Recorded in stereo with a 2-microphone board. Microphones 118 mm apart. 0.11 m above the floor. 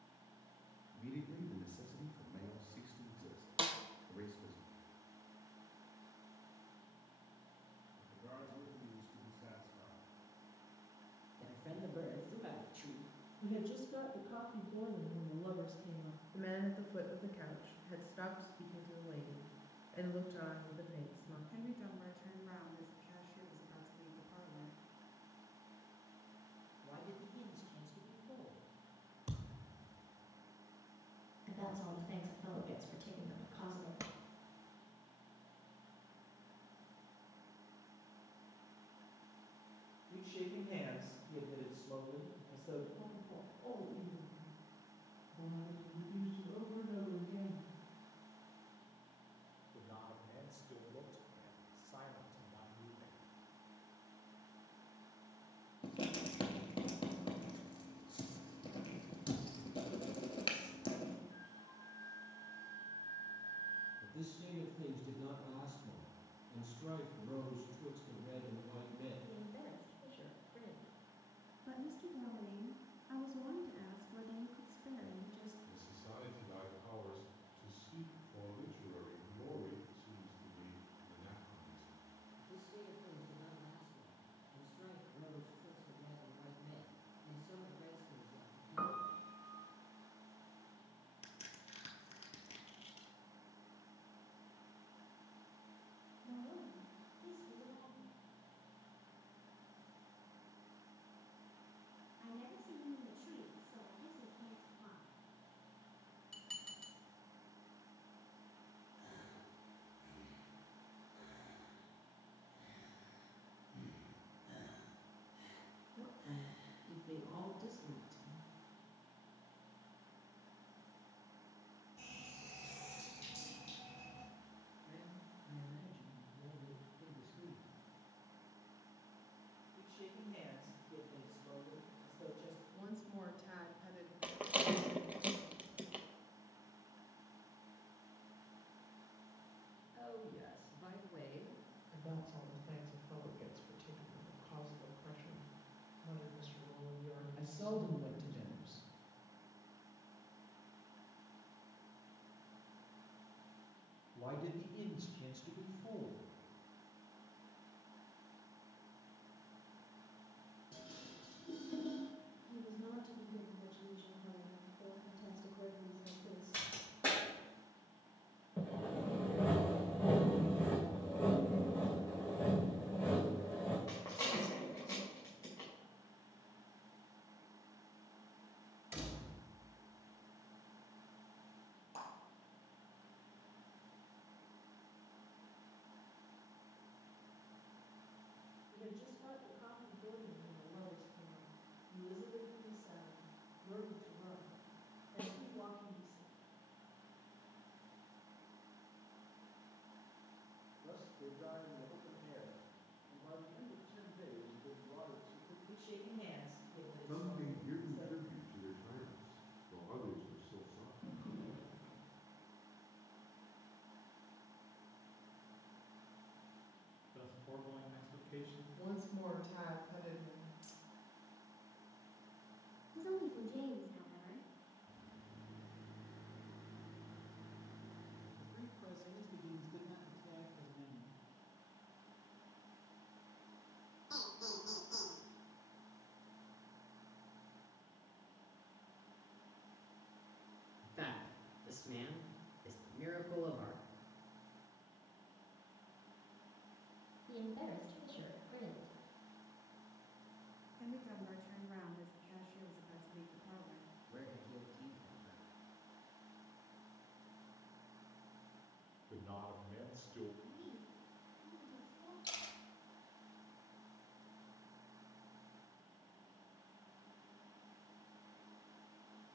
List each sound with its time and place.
0.9 s a man speaking: 10° left (ahead or behind), 1.5 m
3.6 s a snare drum: 50° right (ahead or behind), 0.7 m
8.0 s a man speaking: 30° right (ahead or behind), 2 m
11.4 s a man speaking: 15° right (ahead or behind), 1.7 m
13.4 s a woman speaking: 50° left (ahead or behind), 2.5 m
16.3 s a woman speaking: 20° left (ahead or behind), 1.1 m
21.5 s a woman speaking: centre (ahead or behind), 1.1 m
26.8 s a man speaking: 25° left (ahead or behind), 1.8 m
29.3 s a thud: 80° right, 0.9 m
31.5 s a woman speaking: 20° right (ahead or behind), 3 m
34.0 s a pop: 30° right (ahead or behind), 0.5 m
40.1 s a man speaking: 30° left (ahead or behind), 2 m
43.0 s a woman speaking: 55° left (ahead or behind), 3.5 m
49.7 s a man speaking: 30° left (ahead or behind), 1.5 m
55.8 s writing: 45° left (ahead or behind), 0.8 m
61.3 s a flute: 55° left (ahead or behind), 1.8 m
64.0 s a man speaking: 25° right (ahead or behind), 2.5 m
69.2 s a woman speaking: 20° left (ahead or behind), 1.1 m
71.7 s a woman speaking: 5° right (ahead or behind), 1.5 m
75.7 s a man speaking: 50° left (ahead or behind), 2.5 m
82.4 s a man speaking: 30° left (ahead or behind), 1.5 m
88.8 s a piano: centre (ahead or behind), 1.2 m
91.2 s a crack: 65° left (ahead or behind), 0.8 m
96.2 s a woman speaking: 35° left (ahead or behind), 3 m
102.2 s a woman speaking: 15° right (ahead or behind), 1.5 m
106.3 s dishes clattering: 5° left (ahead or behind), 1.0 m
109.0 s a gasp: 65° left (ahead or behind), 2.5 m
116.0 s a woman speaking: centre (ahead or behind), 1.2 m
122.0 s a running tap: 65° left (ahead or behind), 3.5 m
124.8 s a man speaking: centre (ahead or behind), 1.4 m
129.8 s a man speaking: 20° left (ahead or behind), 3 m
132.7 s a woman speaking: 5° right (ahead or behind), 1.3 m
134.2 s a rattle: 10° right (ahead or behind), 0.6 m
139.9 s a woman speaking: 20° left (ahead or behind), 1.1 m
141.9 s a woman speaking: 10° right (ahead or behind), 2.5 m
147.3 s a woman speaking: 5° right (ahead or behind), 2.5 m
154.2 s a man speaking: 40° left (ahead or behind), 1.4 m
160.7 s dishes clattering: 50° left (ahead or behind), 1.6 m
162.5 s a woman speaking: 40° left (ahead or behind), 2.5 m
166.1 s a crack: 15° left (ahead or behind), 3.5 m
168.6 s sawing: 20° left (ahead or behind), 2 m
173.9 s a rattle: 30° left (ahead or behind), 2.5 m
178.9 s a door slam: 20° right (ahead or behind), 1.6 m
181.9 s a clap: 65° left (ahead or behind), 3 m
188.7 s a woman speaking: 5° right (ahead or behind), 3.5 m
195.2 s a snare drum: 15° left (ahead or behind), 0.7 m
200.8 s a man speaking: 15° left (ahead or behind), 3 m
205.7 s a man speaking: 65° left (ahead or behind), 3.5 m
207.1 s a man speaking: 25° left (ahead or behind), 1.2 m
211.0 s a drawer: 15° left (ahead or behind), 3.5 m
217.1 s a man speaking: 25° left (ahead or behind), 1.7 m
218.8 s a woman speaking: 65° left (ahead or behind), 3 m
220.6 s a dropped coin: 50° left (ahead or behind), 1.1 m
222.9 s a woman speaking: 25° left (ahead or behind), 1.2 m
224.9 s a microwave: centre (ahead or behind), 1.2 m
228.4 s a man speaking: 35° left (ahead or behind), 1.5 m
234.1 s laughter: 30° left (ahead or behind), 1.2 m
240.8 s a man speaking: 25° right (ahead or behind), 1.3 m
247.3 s a woman speaking: 45° left (ahead or behind), 1.5 m
250.8 s a woman speaking: 5° left (ahead or behind), 1.9 m
254.1 s a man speaking: 5° left (ahead or behind), 1.6 m
259.1 s a man speaking: 20° right (ahead or behind), 1.1 m
260.4 s a woman speaking: 25° right (ahead or behind), 2 m
262.2 s a camera shutter: 40° left (ahead or behind), 0.7 m